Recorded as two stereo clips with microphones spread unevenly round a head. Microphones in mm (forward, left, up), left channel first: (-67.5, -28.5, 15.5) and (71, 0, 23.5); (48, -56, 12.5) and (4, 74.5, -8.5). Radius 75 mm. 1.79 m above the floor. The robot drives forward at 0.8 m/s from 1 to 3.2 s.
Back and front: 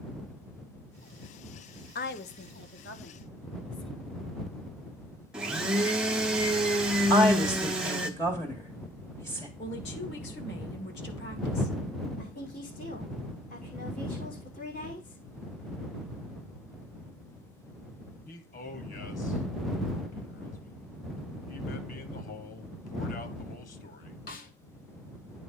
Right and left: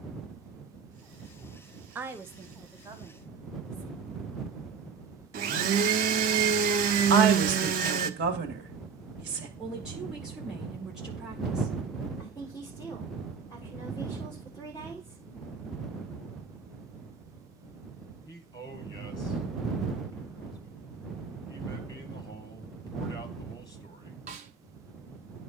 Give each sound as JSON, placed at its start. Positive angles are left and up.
{"t": 1.9, "sound": "a woman speaking", "azimuth_deg": -170, "distance_m": 0.7}
{"t": 5.3, "sound": "a blender", "azimuth_deg": 95, "distance_m": 0.9}
{"t": 7.1, "sound": "a woman speaking", "azimuth_deg": 115, "distance_m": 2.0}
{"t": 9.6, "sound": "a woman speaking", "azimuth_deg": -165, "distance_m": 2.0}
{"t": 12.2, "sound": "a woman speaking", "azimuth_deg": -140, "distance_m": 6.0}
{"t": 18.3, "sound": "a man speaking", "azimuth_deg": -135, "distance_m": 1.1}
{"t": 24.3, "sound": "a snare drum", "azimuth_deg": 155, "distance_m": 0.8}